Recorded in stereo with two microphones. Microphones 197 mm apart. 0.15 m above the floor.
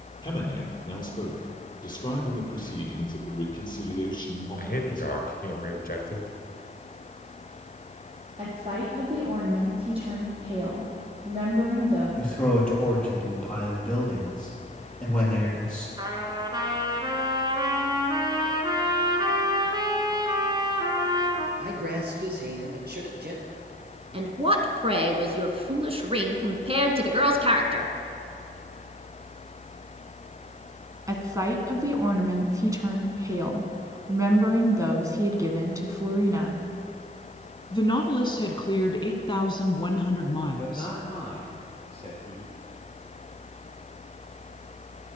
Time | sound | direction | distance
0.2 | a man speaking | 25° left (ahead or behind) | 3.5 m
4.6 | a man speaking | 50° left (ahead or behind) | 2 m
8.4 | a woman speaking | 35° right (ahead or behind) | 4.5 m
12.2 | a man speaking | 5° left (ahead or behind) | 4.5 m
16.0 | a trumpet | 20° right (ahead or behind) | 1.5 m
21.6 | a man speaking | 55° right (ahead or behind) | 3 m
24.1 | a woman speaking | 30° right (ahead or behind) | 1.5 m
31.1 | a woman speaking | 15° right (ahead or behind) | 1.5 m
37.7 | a woman speaking | 25° left (ahead or behind) | 1.1 m
40.6 | a man speaking | 30° right (ahead or behind) | 3 m